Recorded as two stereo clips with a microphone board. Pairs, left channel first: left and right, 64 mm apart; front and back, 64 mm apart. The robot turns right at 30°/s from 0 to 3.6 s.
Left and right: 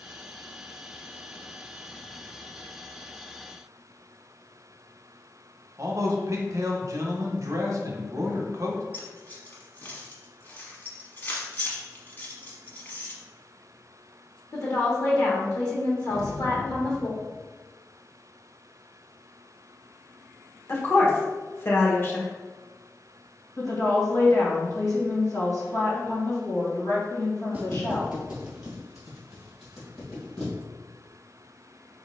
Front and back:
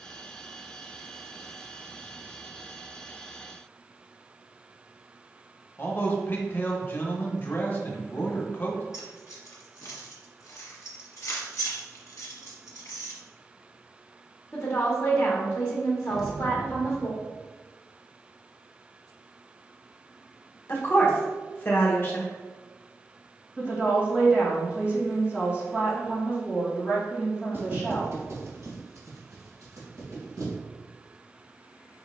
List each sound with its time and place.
5.8 s a man speaking: 55° right, 0.9 m
8.9 s keys jangling: 35° left, 1.1 m
14.5 s a woman speaking: 60° left, 1.1 m
16.1 s an explosion: 95° left, 0.6 m
20.7 s a woman speaking: 50° left, 1.0 m
23.6 s a woman speaking: 120° left, 1.9 m
27.5 s footsteps: 150° right, 1.4 m; by 30.5 s 165° left, 3 m